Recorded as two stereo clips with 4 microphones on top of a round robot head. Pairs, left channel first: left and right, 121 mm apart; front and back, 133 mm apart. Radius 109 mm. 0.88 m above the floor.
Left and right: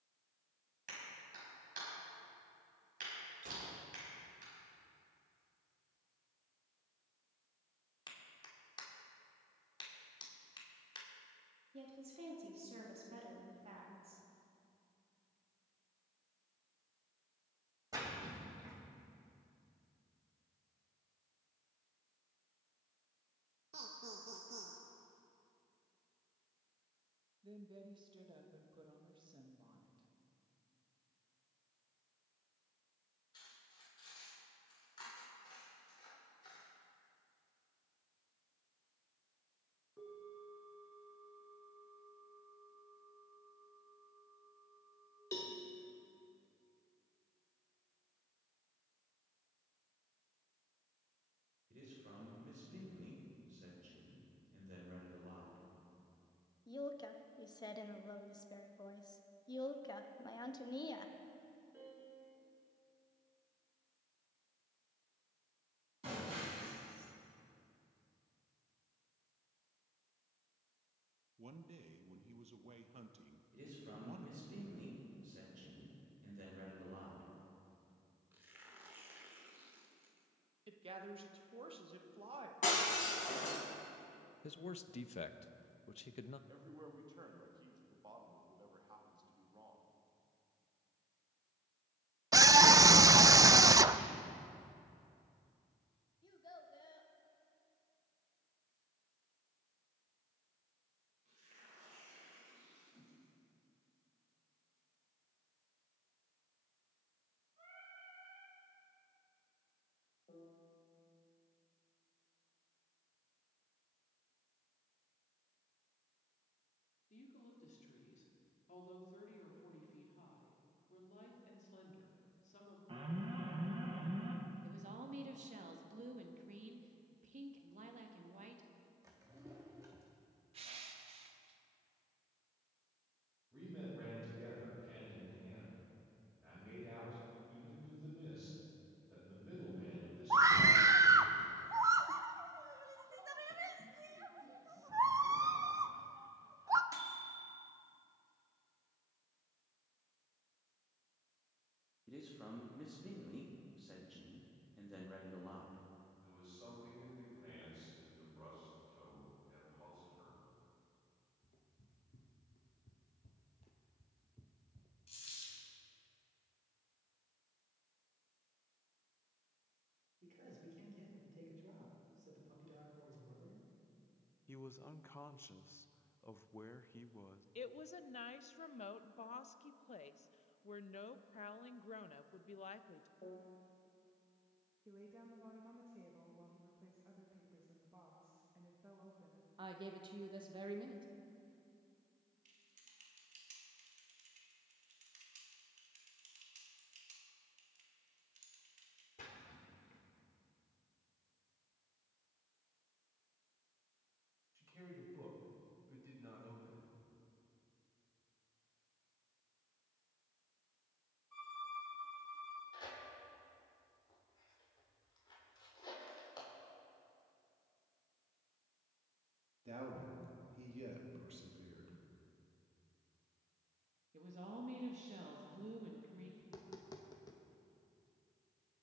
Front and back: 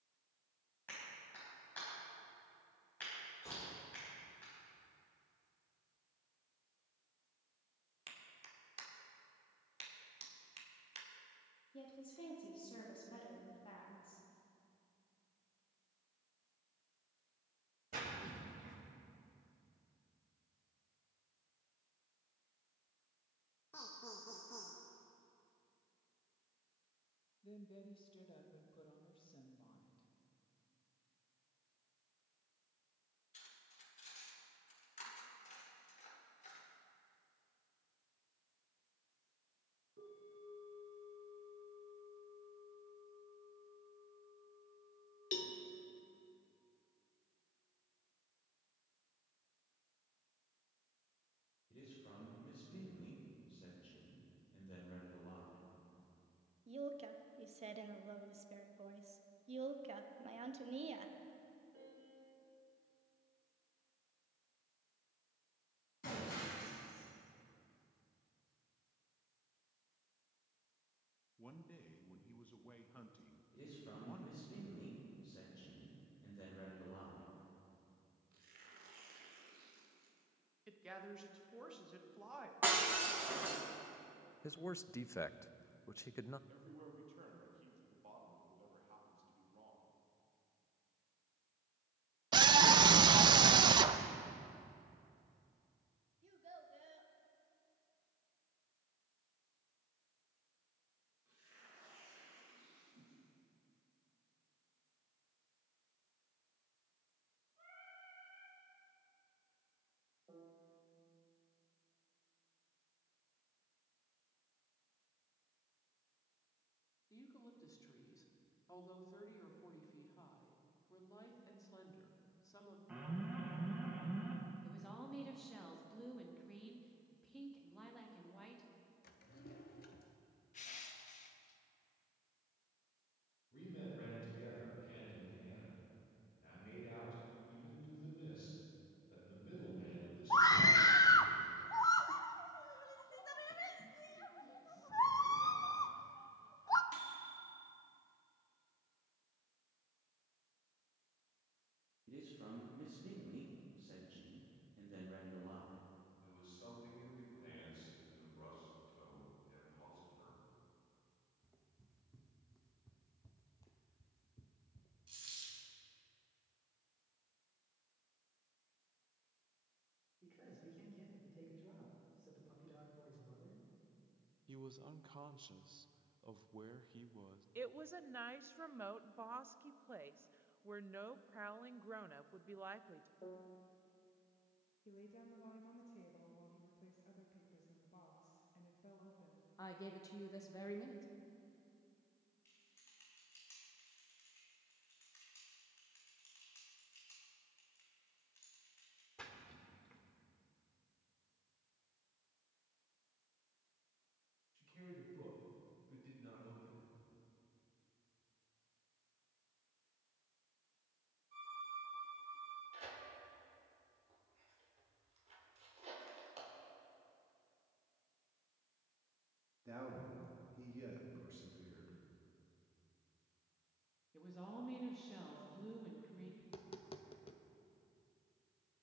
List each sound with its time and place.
0.9 s a clap: 80° right, 5 m
3.4 s a gunshot: 75° right, 1.7 m
8.1 s a clap: 140° left, 2 m
11.7 s a woman speaking: 55° right, 1.9 m
17.9 s a splash: 150° right, 5 m
23.7 s laughter: 75° right, 0.9 m
27.4 s a woman speaking: 45° right, 1.1 m
33.3 s cutlery clinking: 25° left, 2.0 m
40.0 s a bell: 170° right, 4 m
45.3 s a cowbell: 15° left, 0.9 m
51.7 s a man speaking: 60° right, 3.5 m
56.7 s a woman speaking: 145° left, 1.1 m
61.7 s a piano: 165° right, 3 m
66.0 s breaking glass: 35° right, 4 m
71.4 s a man speaking: 80° right, 0.6 m
73.5 s a man speaking: 70° right, 3.5 m
78.3 s tearing paper: 165° right, 1.7 m
80.7 s a woman speaking: 100° right, 1.2 m
82.6 s breaking glass: 100° left, 3 m
84.4 s a man speaking: 70° left, 0.5 m
86.5 s a man speaking: 140° right, 1.8 m
92.3 s a scream: 140° right, 0.6 m
96.2 s a child speaking: 140° left, 1.8 m
101.2 s tearing paper: 105° right, 5 m
102.9 s a whoosh: 165° left, 3 m
107.6 s singing: 125° right, 4.5 m
110.3 s a piano: 110° left, 1.7 m
117.1 s a woman speaking: 65° left, 1.8 m
122.9 s an alarm: 105° right, 1.8 m
124.6 s a woman speaking: 90° right, 1.3 m
129.0 s a drawer: 15° right, 0.6 m
130.5 s crushing: 40° right, 0.5 m
133.5 s a man speaking: 20° right, 5.5 m
140.3 s a scream: 45° right, 0.6 m
146.9 s a microwave: 155° right, 1.9 m
152.1 s a man speaking: straight behind, 1.8 m
156.2 s a man speaking: 20° right, 5.5 m
161.4 s footsteps: 95° left, 3 m; by 164.9 s 40° right, 1.4 m
165.1 s a dropped coin: 125° left, 3 m
170.2 s a man speaking: 100° right, 3 m
174.5 s a man speaking: 150° left, 0.6 m
177.6 s a woman speaking: 105° left, 0.5 m
183.2 s a piano: 50° left, 0.8 m
184.8 s a woman speaking: 20° right, 1.0 m
189.6 s a woman speaking: 60° right, 1.1 m
192.4 s typing on a keyboard: 75° right, 1.7 m
199.2 s a splash: 85° left, 3 m
204.6 s a man speaking: 160° right, 4.5 m
211.3 s a violin: 170° left, 6 m
212.7 s tearing paper: 145° left, 3 m
219.7 s a man speaking: 110° right, 2 m
224.1 s a woman speaking: 90° right, 1.2 m
226.4 s tapping: 35° left, 0.9 m